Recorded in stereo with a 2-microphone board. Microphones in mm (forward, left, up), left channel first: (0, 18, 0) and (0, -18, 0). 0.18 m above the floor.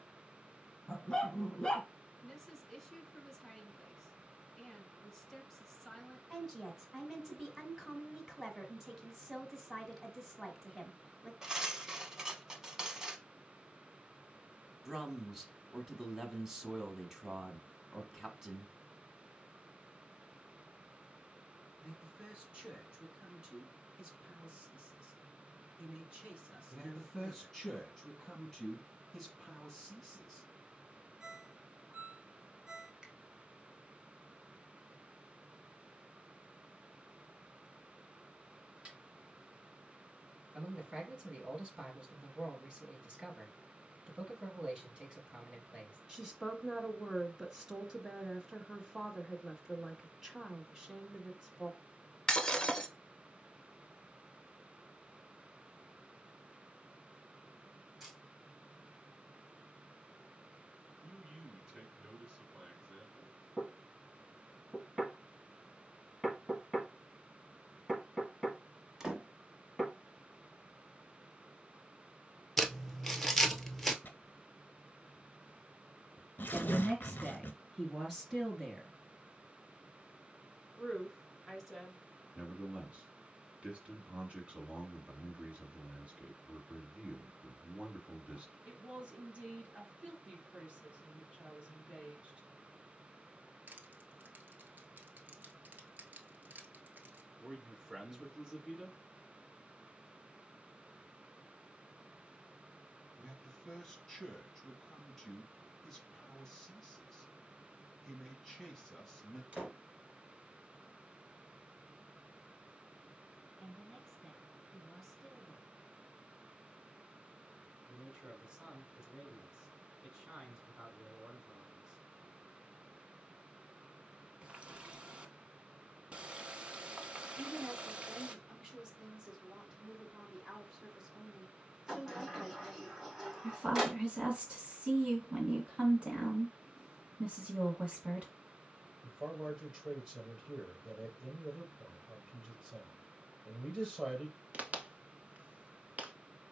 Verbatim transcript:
Missus issued from his hiding place, and, with steps as silent. And yet, I meant to be uncommonly clever in taking so decided a dislike to him, with drums, or to the leavened soil they trod, or Captain. Like the first church we come to, his pals ceases. He may chase us. Like the first church we come to, his power ceases. Among the fragments of the oldest Bibles in the world recently discovered, the Book of Revelation takes a prominent place. She spoke not a word, but stole to bed after her father had left her like a child ashamed of its fault. Will you take notice of my example? The next day, he was still there. Ruth, I said. Nevertheless, distant objects along the boundaries of the landscape were revealed with wonderful distance. It was indeed a filthy process in which I was engaged. Were you friends with Elizabeth? Let the first church we come to, his power ceases. He may chase us in the... And the next day, he was still there. The nature of the sun is radiance. It shines without will or intelligence. Even as the strange and unctuous things is wont to move upon the outer surface only, so likewise will you. Your father has asked to see you when you come down, Missus Yule whispered. A far larger trade centered here than at any other point on Puget Sound, and we decided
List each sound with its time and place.
0.9 s a dog barking: 20° left (ahead or behind), 1.0 m
2.2 s a woman speaking: centre (ahead or behind), 1.5 m
6.3 s a woman speaking: 10° right (ahead or behind), 1.3 m
11.4 s cutlery clinking: 20° right (ahead or behind), 0.7 m
14.8 s a man speaking: 15° right (ahead or behind), 1.1 m
21.8 s a man speaking: 30° right (ahead or behind), 2 m
26.7 s a man speaking: 5° right (ahead or behind), 2.5 m
31.2 s a ringtone: 25° right (ahead or behind), 1.1 m
33.0 s a finger snap: 20° right (ahead or behind), 1.3 m
38.9 s a snare drum: 30° right (ahead or behind), 2.5 m
40.5 s a man speaking: 30° right (ahead or behind), 3 m
46.1 s a woman speaking: 20° right (ahead or behind), 1.3 m
52.3 s breaking glass: 15° left (ahead or behind), 0.8 m
58.0 s a camera shutter: 10° right (ahead or behind), 2.5 m
61.0 s a man speaking: 20° right (ahead or behind), 1.8 m
63.6 s knocking: 5° right (ahead or behind), 2 m
69.0 s a door slam: 20° right (ahead or behind), 0.9 m
72.6 s crumpling: 5° left (ahead or behind), 0.7 m
74.0 s tearing paper: 70° left (ahead or behind), 0.5 m
76.5 s a woman speaking: 5° right (ahead or behind), 3 m
80.8 s a woman speaking: 10° right (ahead or behind), 1.7 m
82.3 s a man speaking: 35° right (ahead or behind), 1.4 m
88.7 s a woman speaking: 35° right (ahead or behind), 2.5 m
93.7 s crushing: 60° right (ahead or behind), 0.8 m
97.4 s a man speaking: 25° right (ahead or behind), 2 m
103.2 s a man speaking: 5° left (ahead or behind), 1.3 m
109.5 s a door slam: 40° right (ahead or behind), 1.9 m
113.6 s a woman speaking: 5° right (ahead or behind), 2.5 m
117.9 s a man speaking: 20° right (ahead or behind), 1.8 m
124.4 s a running tap: 40° right (ahead or behind), 0.9 m
127.3 s a woman speaking: 25° right (ahead or behind), 1.6 m
131.9 s a sliding door: 10° right (ahead or behind), 2.5 m
133.4 s a woman speaking: 40° right (ahead or behind), 2 m
139.0 s a man speaking: 25° right (ahead or behind), 3.5 m
144.5 s a crack: 50° right (ahead or behind), 0.7 m